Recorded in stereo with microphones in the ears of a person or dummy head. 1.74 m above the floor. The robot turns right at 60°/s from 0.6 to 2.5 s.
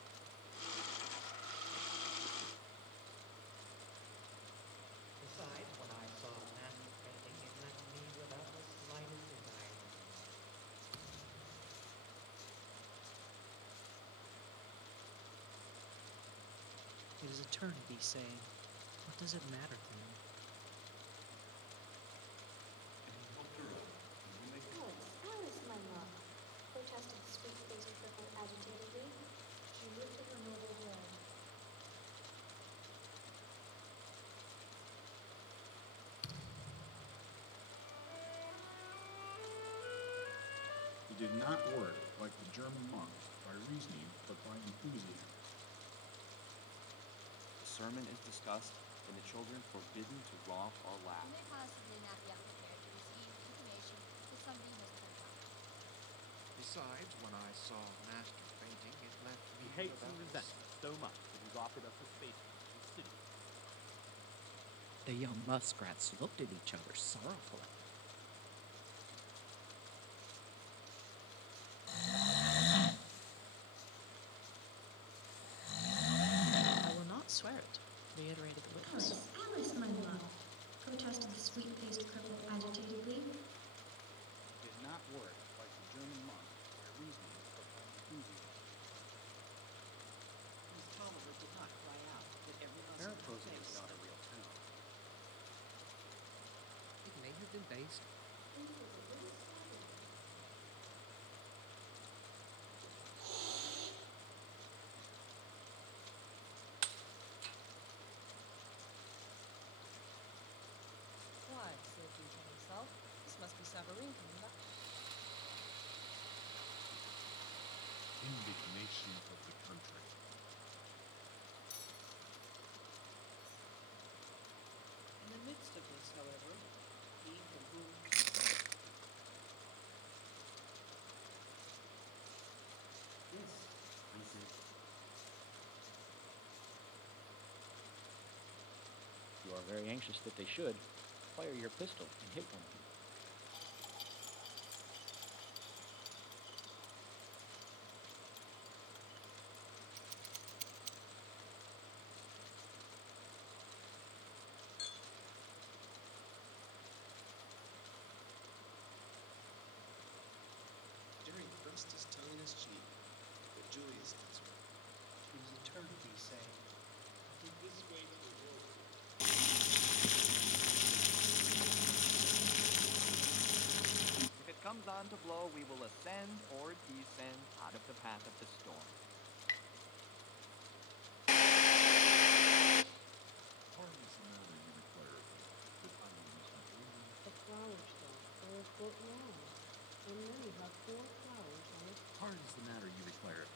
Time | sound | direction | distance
5.2 | a man speaking | 5° right (ahead or behind) | 6 m
10.9 | a thud | 15° right (ahead or behind) | 1.9 m
17.2 | a man speaking | 75° right (ahead or behind) | 0.9 m
23.1 | a man speaking | 65° left (ahead or behind) | 5 m
24.7 | a woman speaking | 20° right (ahead or behind) | 6.5 m
29.7 | a woman speaking | 25° right (ahead or behind) | 8 m
36.2 | a thud | 40° left (ahead or behind) | 7.5 m
37.7 | a flute | 55° left (ahead or behind) | 5.5 m
41.1 | a man speaking | 80° left | 1.9 m
47.6 | a man speaking | 35° left (ahead or behind) | 1.0 m
51.2 | a woman speaking | 80° left | 3 m
56.6 | a man speaking | 55° right (ahead or behind) | 1.2 m
59.6 | a man speaking | 15° left (ahead or behind) | 0.5 m
65.1 | a woman speaking | 35° right (ahead or behind) | 0.6 m
71.9 | snoring | 50° left (ahead or behind) | 0.7 m
76.8 | a woman speaking | 80° left | 1.1 m
78.8 | a woman speaking | 70° right (ahead or behind) | 9.5 m
84.5 | a man speaking | 15° left (ahead or behind) | 1.5 m
90.7 | a man speaking | 60° right (ahead or behind) | 3 m
93.0 | a man speaking | centre (ahead or behind) | 0.8 m
97.0 | a man speaking | 60° right (ahead or behind) | 0.8 m
98.5 | a woman speaking | 75° right (ahead or behind) | 9 m
102.8 | a hiss | 75° right (ahead or behind) | 7.5 m
106.8 | breaking glass | 30° right (ahead or behind) | 1.1 m
111.5 | a woman speaking | 20° left (ahead or behind) | 1.8 m
114.6 | sawing | 25° right (ahead or behind) | 1.5 m
118.2 | a man speaking | 65° left (ahead or behind) | 1.3 m
121.7 | a bell | 30° left (ahead or behind) | 3.5 m
125.2 | a man speaking | 40° left (ahead or behind) | 3 m
128.1 | crushing | 60° right (ahead or behind) | 0.7 m
133.3 | a man speaking | 55° left (ahead or behind) | 3.5 m
139.4 | a man speaking | 5° right (ahead or behind) | 0.6 m
143.5 | cutlery clinking | 25° left (ahead or behind) | 10 m
150.0 | scissors | 40° right (ahead or behind) | 3.5 m
154.8 | a clink | 20° left (ahead or behind) | 0.9 m
161.2 | a man speaking | 65° right (ahead or behind) | 3 m
165.3 | a man speaking | centre (ahead or behind) | 5 m
167.6 | a man speaking | 50° right (ahead or behind) | 6.5 m
169.2 | boiling | 40° left (ahead or behind) | 0.6 m
174.4 | a man speaking | 10° left (ahead or behind) | 0.7 m
179.5 | tapping | 15° left (ahead or behind) | 0.9 m
181.3 | a drill | 40° left (ahead or behind) | 0.6 m
183.8 | a man speaking | 55° right (ahead or behind) | 1.4 m
187.2 | a woman speaking | 40° left (ahead or behind) | 2 m
192.2 | a man speaking | 60° left (ahead or behind) | 1.5 m